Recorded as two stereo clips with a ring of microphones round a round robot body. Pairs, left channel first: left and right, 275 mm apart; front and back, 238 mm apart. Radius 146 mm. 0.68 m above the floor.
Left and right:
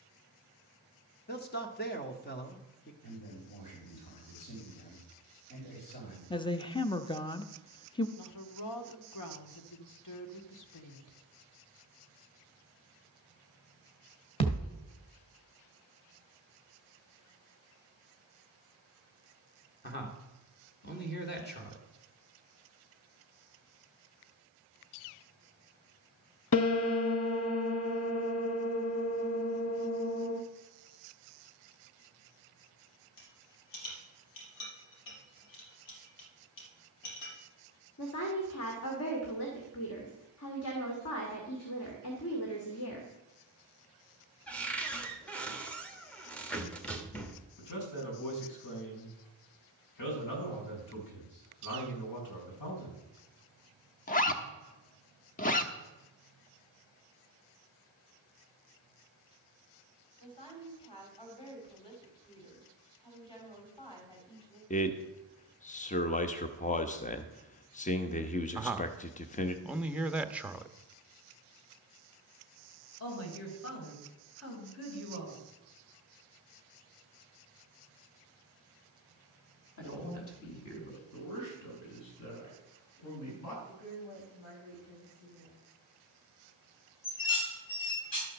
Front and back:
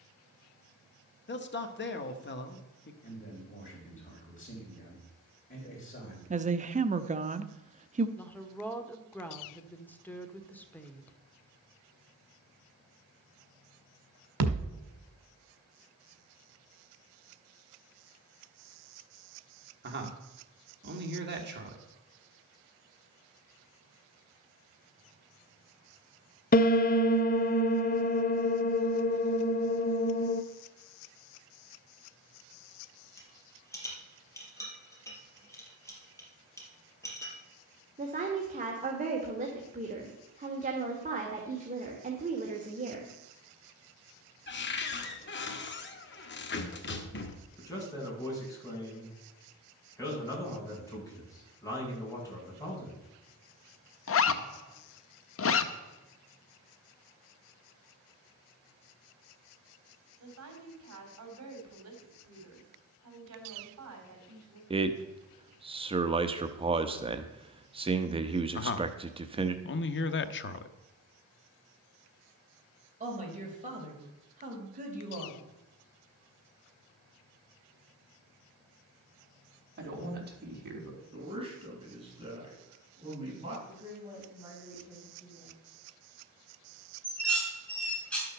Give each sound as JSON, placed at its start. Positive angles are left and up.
{"t": 1.3, "sound": "a man speaking", "azimuth_deg": 40, "distance_m": 1.7}
{"t": 3.0, "sound": "a man speaking", "azimuth_deg": 55, "distance_m": 4.0}
{"t": 6.3, "sound": "a woman speaking", "azimuth_deg": 150, "distance_m": 0.8}
{"t": 8.2, "sound": "a woman speaking", "azimuth_deg": 85, "distance_m": 1.7}
{"t": 14.4, "sound": "a thud", "azimuth_deg": 160, "distance_m": 1.6}
{"t": 19.8, "sound": "a man speaking", "azimuth_deg": 140, "distance_m": 2.5}
{"t": 26.5, "sound": "a piano", "azimuth_deg": 55, "distance_m": 0.8}
{"t": 33.2, "sound": "a rattle", "azimuth_deg": 80, "distance_m": 4.5}
{"t": 38.0, "sound": "a woman speaking", "azimuth_deg": 125, "distance_m": 2.0}
{"t": 44.5, "sound": "a cupboard door", "azimuth_deg": 5, "distance_m": 1.4}
{"t": 47.6, "sound": "a man speaking", "azimuth_deg": 75, "distance_m": 6.0}
{"t": 54.1, "sound": "a zipper", "azimuth_deg": 30, "distance_m": 1.0}
{"t": 60.2, "sound": "a woman speaking", "azimuth_deg": 160, "distance_m": 4.0}
{"t": 64.7, "sound": "a man speaking", "azimuth_deg": 130, "distance_m": 0.9}
{"t": 68.5, "sound": "a man speaking", "azimuth_deg": -5, "distance_m": 0.8}
{"t": 73.0, "sound": "a man speaking", "azimuth_deg": 120, "distance_m": 4.5}
{"t": 79.8, "sound": "a woman speaking", "azimuth_deg": 130, "distance_m": 4.5}
{"t": 81.1, "sound": "a man speaking", "azimuth_deg": 110, "distance_m": 7.0}
{"t": 83.7, "sound": "a woman speaking", "azimuth_deg": 110, "distance_m": 4.5}
{"t": 87.0, "sound": "dishes clattering", "azimuth_deg": 85, "distance_m": 5.0}